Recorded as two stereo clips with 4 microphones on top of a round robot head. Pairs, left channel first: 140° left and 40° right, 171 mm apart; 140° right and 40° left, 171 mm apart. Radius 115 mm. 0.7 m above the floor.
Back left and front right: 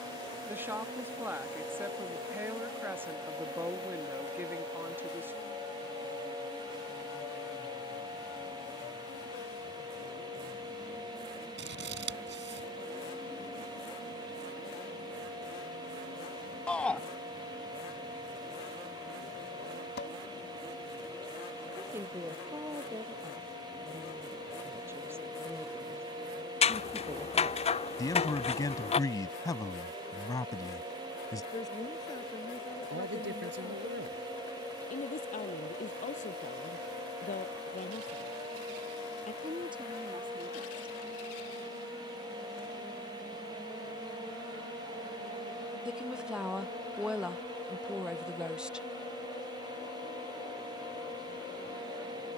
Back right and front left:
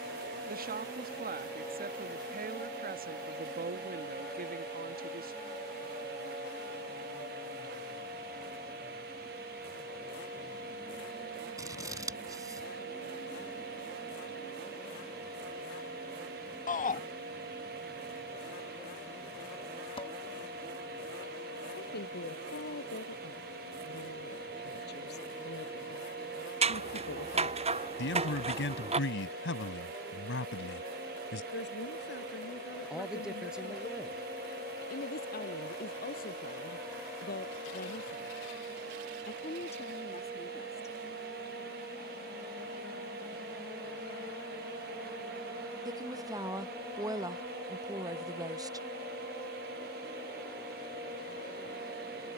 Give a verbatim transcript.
The shop was black except for the paler crescent of the bow window giving onto the street. Oh! I think we are far better off The Emperor began to breathe heavily and rapidly. His There's many something about all the difference in the world. In this island is also found the Ranasa. Economy turning less than this. Thicken with flour, boil up, and pour over the roast.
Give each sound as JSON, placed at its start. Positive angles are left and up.
{"t": 0.5, "sound": "a woman speaking", "azimuth_deg": 35}
{"t": 11.6, "sound": "scissors", "azimuth_deg": -30}
{"t": 16.7, "sound": "a shout", "azimuth_deg": -140}
{"t": 20.0, "sound": "dishes clattering", "azimuth_deg": 160}
{"t": 21.7, "sound": "a woman speaking", "azimuth_deg": -115}
{"t": 26.6, "sound": "scissors", "azimuth_deg": 90}
{"t": 28.0, "sound": "a man speaking", "azimuth_deg": -150}
{"t": 31.5, "sound": "a woman speaking", "azimuth_deg": -155}
{"t": 32.9, "sound": "a man speaking", "azimuth_deg": -45}
{"t": 34.9, "sound": "a woman speaking", "azimuth_deg": -175}
{"t": 39.4, "sound": "a woman speaking", "azimuth_deg": -95}
{"t": 45.9, "sound": "a woman speaking", "azimuth_deg": 35}